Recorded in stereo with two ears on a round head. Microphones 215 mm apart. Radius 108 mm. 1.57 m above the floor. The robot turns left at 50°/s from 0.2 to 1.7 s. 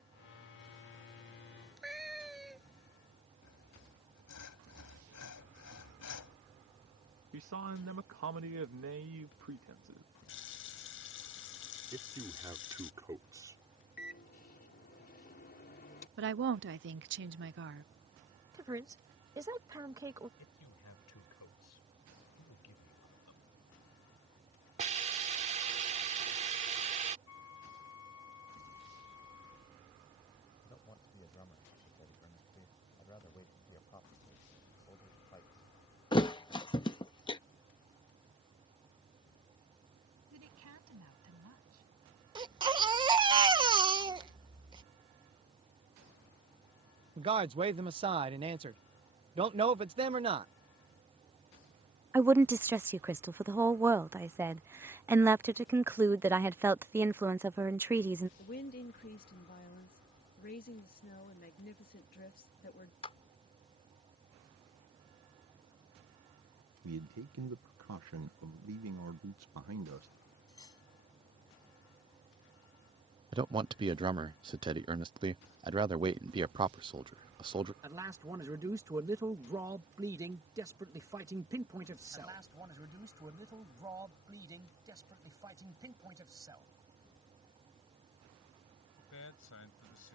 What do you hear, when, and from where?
1.5 s a cat meowing: 5° left (ahead or behind); by 2.9 s centre (ahead or behind)
3.4 s sawing: 75° left (ahead or behind)
7.3 s a man speaking: 60° right (ahead or behind)
10.3 s a running tap: 55° left (ahead or behind)
11.9 s a man speaking: 15° right (ahead or behind)
14.0 s a microwave: 40° left (ahead or behind)
16.2 s a woman speaking: 50° right (ahead or behind)
18.5 s a woman speaking: 15° right (ahead or behind)
20.4 s a man speaking: 70° left (ahead or behind)
24.8 s a hiss: 30° right (ahead or behind)
27.3 s a flute: 75° left (ahead or behind)
30.6 s a man speaking: 15° left (ahead or behind)
36.1 s a thud: 20° left (ahead or behind)
40.3 s a woman speaking: 60° right (ahead or behind)
42.4 s a baby crying: 20° right (ahead or behind)
47.2 s a man speaking: 25° right (ahead or behind)
52.1 s a woman speaking: 10° right (ahead or behind)
58.4 s a woman speaking: 40° left (ahead or behind)
63.0 s a clap: 25° left (ahead or behind)
66.8 s a man speaking: 60° right (ahead or behind)
70.5 s cutlery clinking: 15° left (ahead or behind)
73.3 s a man speaking: 20° right (ahead or behind)
77.8 s a man speaking: 15° right (ahead or behind)
82.1 s a man speaking: 15° right (ahead or behind)
89.0 s a man speaking: 60° left (ahead or behind)